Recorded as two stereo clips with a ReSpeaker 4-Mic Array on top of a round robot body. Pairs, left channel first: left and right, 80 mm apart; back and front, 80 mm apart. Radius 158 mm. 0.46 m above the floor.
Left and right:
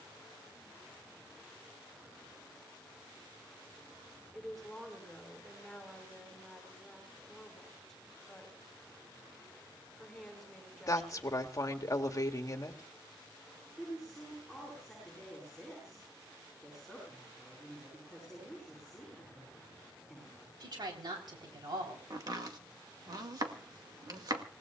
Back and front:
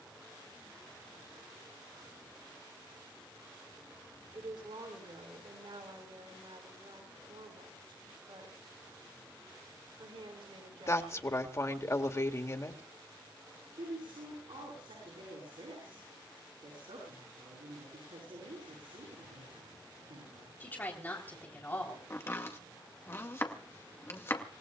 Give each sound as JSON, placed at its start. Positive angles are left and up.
{"t": 4.3, "sound": "a woman speaking", "azimuth_deg": 5, "distance_m": 4.5}
{"t": 10.9, "sound": "a woman speaking", "azimuth_deg": 130, "distance_m": 2.0}
{"t": 13.8, "sound": "a woman speaking", "azimuth_deg": -5, "distance_m": 9.5}
{"t": 20.6, "sound": "a woman speaking", "azimuth_deg": -115, "distance_m": 3.5}
{"t": 22.1, "sound": "chopping", "azimuth_deg": -125, "distance_m": 2.0}